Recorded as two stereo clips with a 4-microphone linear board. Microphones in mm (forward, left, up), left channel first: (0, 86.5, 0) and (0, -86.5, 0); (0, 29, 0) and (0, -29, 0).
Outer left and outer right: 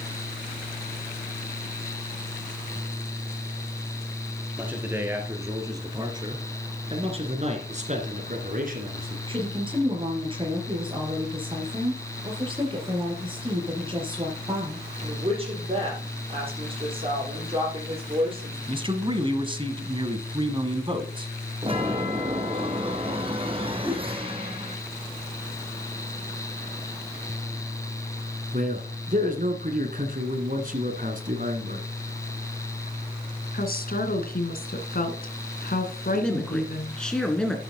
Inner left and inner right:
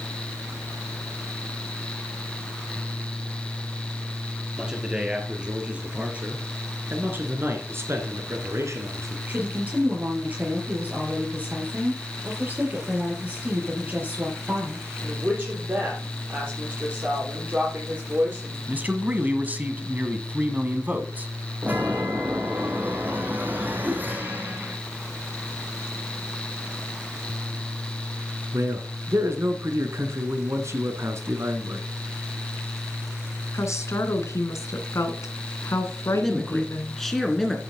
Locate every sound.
4.6 s a man speaking: 10° right (ahead or behind), 3.5 m; by 9.2 s 60° right (ahead or behind), 2.5 m
9.3 s a woman speaking: 30° right (ahead or behind), 5 m
15.0 s a woman speaking: 30° right (ahead or behind), 7 m
18.7 s a man speaking: 30° right (ahead or behind), 1.4 m
21.6 s a chime: 30° right (ahead or behind), 1.6 m
23.8 s a whoosh: centre (ahead or behind), 6 m
28.5 s a man speaking: 55° right (ahead or behind), 2 m
33.5 s a woman speaking: 60° left (ahead or behind), 2 m
36.1 s a man speaking: 5° left (ahead or behind), 2.5 m